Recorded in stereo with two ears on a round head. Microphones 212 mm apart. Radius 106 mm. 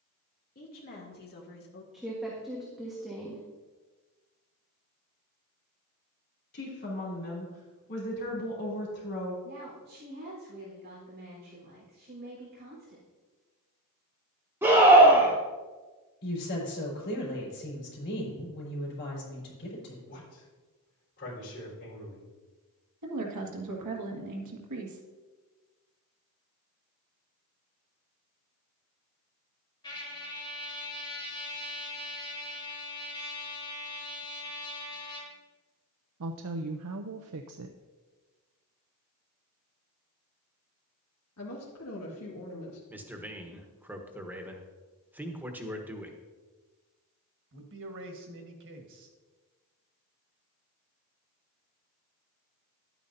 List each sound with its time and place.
0.6 s a woman speaking: 40° left (ahead or behind), 2.5 m; by 1.8 s 50° left (ahead or behind), 1.6 m
1.9 s a woman speaking: centre (ahead or behind), 1.4 m
6.5 s a woman speaking: 45° left (ahead or behind), 3 m
9.4 s a woman speaking: 45° right (ahead or behind), 4 m
14.6 s a scream: 10° right (ahead or behind), 3.5 m
16.2 s a woman speaking: 50° left (ahead or behind), 4.5 m
20.1 s a man speaking: 45° left (ahead or behind), 4.5 m
23.0 s a woman speaking: 90° right, 1.8 m
29.8 s a trumpet: 20° left (ahead or behind), 2.5 m
36.2 s a woman speaking: 65° right (ahead or behind), 0.6 m
41.4 s a woman speaking: 70° left (ahead or behind), 1.9 m
42.9 s a man speaking: 10° right (ahead or behind), 1.0 m
47.5 s a man speaking: 55° right (ahead or behind), 1.6 m